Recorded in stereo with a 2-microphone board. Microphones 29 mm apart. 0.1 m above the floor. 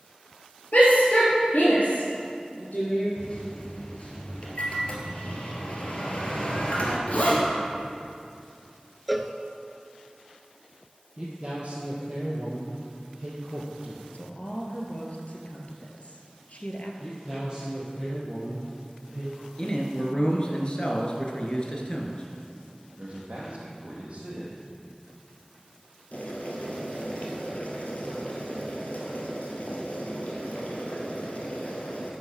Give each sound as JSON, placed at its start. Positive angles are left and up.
{"t": 0.7, "sound": "a shout", "side_deg": 50, "distance_m": 2.0}
{"t": 3.2, "sound": "a microwave", "side_deg": 40, "distance_m": 1.9}
{"t": 7.1, "sound": "a zipper", "side_deg": 50, "distance_m": 3.5}
{"t": 9.1, "sound": "a cowbell", "side_deg": -5, "distance_m": 0.6}
{"t": 11.2, "sound": "a man speaking", "side_deg": -30, "distance_m": 1.9}
{"t": 14.1, "sound": "a woman speaking", "side_deg": 50, "distance_m": 1.6}
{"t": 17.0, "sound": "a man speaking", "side_deg": 5, "distance_m": 2.5}
{"t": 19.6, "sound": "a man speaking", "side_deg": 35, "distance_m": 1.5}
{"t": 23.0, "sound": "a man speaking", "side_deg": -45, "distance_m": 3.5}
{"t": 26.1, "sound": "boiling", "side_deg": 55, "distance_m": 2.0}